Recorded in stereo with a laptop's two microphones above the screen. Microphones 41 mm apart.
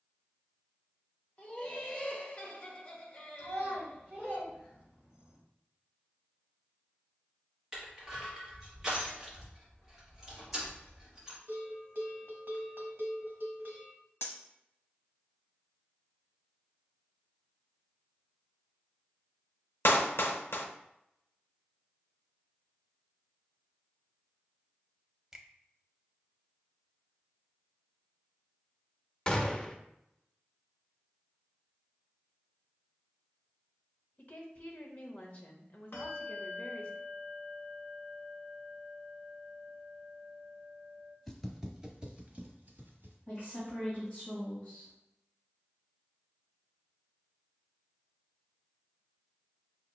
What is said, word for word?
He gave Peter and me luncheon, and was altogether very like separated souls.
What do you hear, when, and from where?
1.4 s laughter: 30° left (ahead or behind), 0.8 m
3.4 s a child speaking: 15° right (ahead or behind), 2 m
7.7 s crushing: 15° right (ahead or behind), 1.4 m
11.5 s a bell: 60° right (ahead or behind), 1.2 m
14.2 s cutlery clinking: 75° left (ahead or behind), 0.7 m
19.9 s a clap: 60° left (ahead or behind), 0.5 m
25.3 s a finger snap: 15° right (ahead or behind), 0.6 m
29.3 s a gunshot: 20° left (ahead or behind), 0.6 m
34.2 s a woman speaking: 40° left (ahead or behind), 0.8 m
35.9 s a bell: 55° left (ahead or behind), 1.0 m
41.3 s footsteps: 10° left (ahead or behind), 1.1 m; by 43.2 s 55° right (ahead or behind), 1.5 m
43.3 s a woman speaking: 25° left (ahead or behind), 2.5 m